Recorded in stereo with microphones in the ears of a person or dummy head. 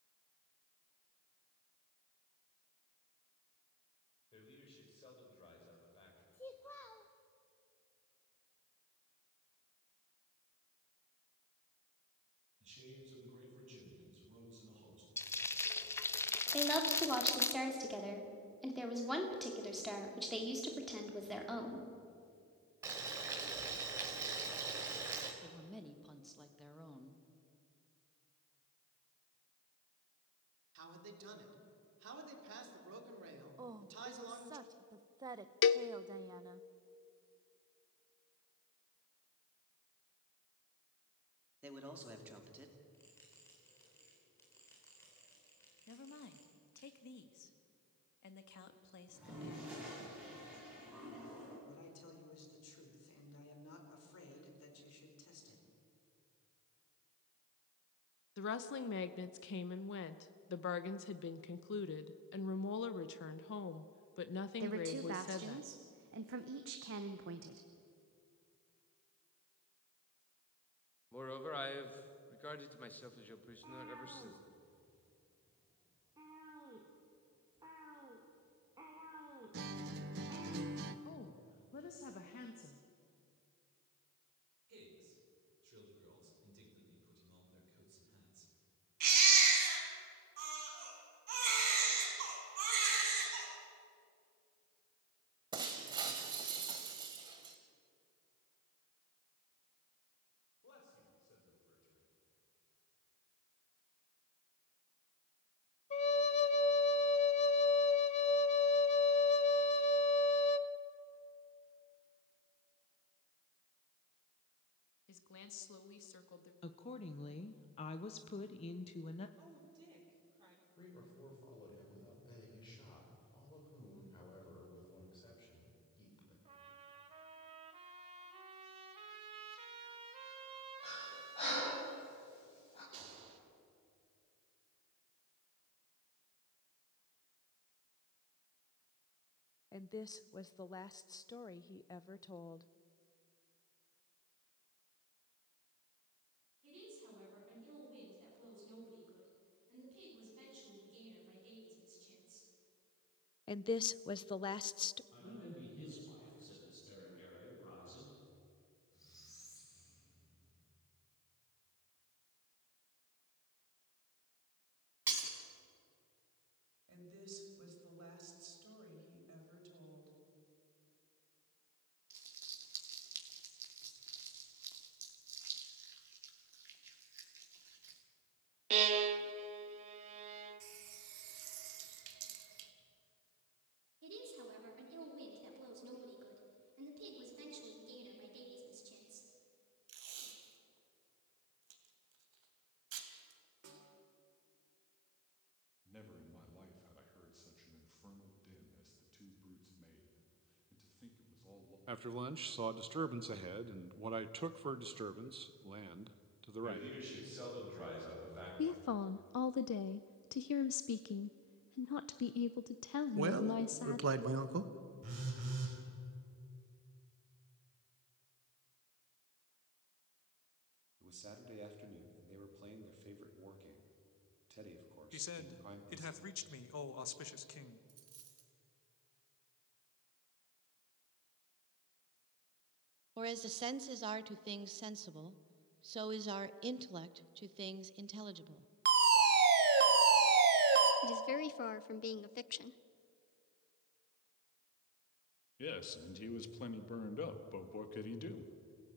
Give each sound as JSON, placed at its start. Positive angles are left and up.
{"t": 4.3, "sound": "a man speaking", "side_deg": 25, "distance_m": 5.5}
{"t": 6.3, "sound": "a child speaking", "side_deg": 15, "distance_m": 0.9}
{"t": 12.6, "sound": "a man speaking", "side_deg": -40, "distance_m": 7.0}
{"t": 15.2, "sound": "frying", "side_deg": 15, "distance_m": 0.6}
{"t": 16.5, "sound": "a woman speaking", "side_deg": -5, "distance_m": 2.5}
{"t": 22.8, "sound": "boiling", "side_deg": -15, "distance_m": 2.5}
{"t": 25.4, "sound": "a woman speaking", "side_deg": 0, "distance_m": 1.2}
{"t": 30.8, "sound": "a man speaking", "side_deg": -70, "distance_m": 3.0}
{"t": 33.6, "sound": "a woman speaking", "side_deg": -25, "distance_m": 0.9}
{"t": 35.6, "sound": "a cowbell", "side_deg": 65, "distance_m": 0.7}
{"t": 41.6, "sound": "a man speaking", "side_deg": -10, "distance_m": 2.5}
{"t": 42.9, "sound": "a bell", "side_deg": 15, "distance_m": 4.5}
{"t": 45.9, "sound": "a woman speaking", "side_deg": 60, "distance_m": 1.6}
{"t": 49.1, "sound": "a toilet flushing", "side_deg": -10, "distance_m": 8.0}
{"t": 51.6, "sound": "a man speaking", "side_deg": 85, "distance_m": 5.0}
{"t": 58.4, "sound": "a woman speaking", "side_deg": 65, "distance_m": 0.7}
{"t": 64.6, "sound": "a woman speaking", "side_deg": -65, "distance_m": 1.1}
{"t": 71.1, "sound": "a man speaking", "side_deg": 10, "distance_m": 1.7}
{"t": 73.5, "sound": "a cat meowing", "side_deg": -20, "distance_m": 3.0}
{"t": 79.5, "sound": "a guitar", "side_deg": -55, "distance_m": 1.4}
{"t": 81.0, "sound": "a woman speaking", "side_deg": 50, "distance_m": 1.5}
{"t": 84.7, "sound": "a man speaking", "side_deg": -60, "distance_m": 5.5}
{"t": 89.0, "sound": "a baby crying", "side_deg": -55, "distance_m": 5.0}
{"t": 95.5, "sound": "breaking glass", "side_deg": -20, "distance_m": 1.8}
{"t": 100.6, "sound": "a man speaking", "side_deg": 75, "distance_m": 4.5}
{"t": 105.9, "sound": "a flute", "side_deg": 35, "distance_m": 0.9}
{"t": 115.1, "sound": "a woman speaking", "side_deg": 65, "distance_m": 1.6}
{"t": 116.6, "sound": "a woman speaking", "side_deg": 30, "distance_m": 0.8}
{"t": 119.4, "sound": "a woman speaking", "side_deg": -25, "distance_m": 4.5}
{"t": 120.8, "sound": "a man speaking", "side_deg": 20, "distance_m": 6.0}
{"t": 126.5, "sound": "a trumpet", "side_deg": -30, "distance_m": 1.7}
{"t": 130.8, "sound": "breathing", "side_deg": 30, "distance_m": 8.5}
{"t": 132.9, "sound": "a gunshot", "side_deg": -30, "distance_m": 3.0}
{"t": 139.7, "sound": "a woman speaking", "side_deg": 20, "distance_m": 0.5}
{"t": 146.6, "sound": "a woman speaking", "side_deg": -40, "distance_m": 9.5}
{"t": 153.5, "sound": "a woman speaking", "side_deg": 25, "distance_m": 0.5}
{"t": 155.1, "sound": "a man speaking", "side_deg": 35, "distance_m": 8.5}
{"t": 158.9, "sound": "a squeak", "side_deg": 20, "distance_m": 3.5}
{"t": 165.1, "sound": "breaking glass", "side_deg": -10, "distance_m": 4.0}
{"t": 166.9, "sound": "a woman speaking", "side_deg": -90, "distance_m": 5.5}
{"t": 172.1, "sound": "crumpling", "side_deg": -10, "distance_m": 2.5}
{"t": 178.7, "sound": "a violin", "side_deg": -35, "distance_m": 1.1}
{"t": 180.6, "sound": "a running tap", "side_deg": -70, "distance_m": 1.7}
{"t": 184.0, "sound": "a woman speaking", "side_deg": -75, "distance_m": 4.0}
{"t": 189.9, "sound": "tape being pulled", "side_deg": -70, "distance_m": 3.0}
{"t": 193.6, "sound": "a snare drum", "side_deg": -60, "distance_m": 3.5}
{"t": 195.8, "sound": "a man speaking", "side_deg": -5, "distance_m": 2.5}
{"t": 201.9, "sound": "a man speaking", "side_deg": -30, "distance_m": 0.8}
{"t": 206.6, "sound": "a man speaking", "side_deg": -15, "distance_m": 9.0}
{"t": 208.6, "sound": "a woman speaking", "side_deg": 85, "distance_m": 0.5}
{"t": 213.2, "sound": "a man speaking", "side_deg": -70, "distance_m": 1.3}
{"t": 215.0, "sound": "a phone buzzing", "side_deg": -45, "distance_m": 4.0}
{"t": 221.0, "sound": "a man speaking", "side_deg": -40, "distance_m": 1.9}
{"t": 225.1, "sound": "a man speaking", "side_deg": 75, "distance_m": 1.2}
{"t": 227.9, "sound": "a dropped coin", "side_deg": -45, "distance_m": 2.5}
{"t": 233.2, "sound": "a woman speaking", "side_deg": -30, "distance_m": 0.7}
{"t": 238.8, "sound": "a fire alarm", "side_deg": -55, "distance_m": 1.9}
{"t": 241.0, "sound": "a woman speaking", "side_deg": 45, "distance_m": 0.5}
{"t": 245.6, "sound": "a man speaking", "side_deg": 50, "distance_m": 1.5}